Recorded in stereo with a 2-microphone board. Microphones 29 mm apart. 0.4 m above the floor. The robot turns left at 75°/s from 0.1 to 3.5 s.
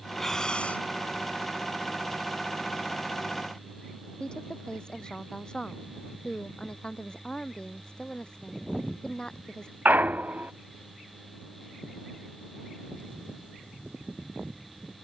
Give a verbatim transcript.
He took the place of Zhao Daozhong, who, on account of his arm being still in a sling, could not give his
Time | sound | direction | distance
0.2 | breathing | 170° left | ?
4.2 | a woman speaking | 25° left (ahead or behind) | ?
9.8 | a clunk | 65° right (ahead or behind) | ?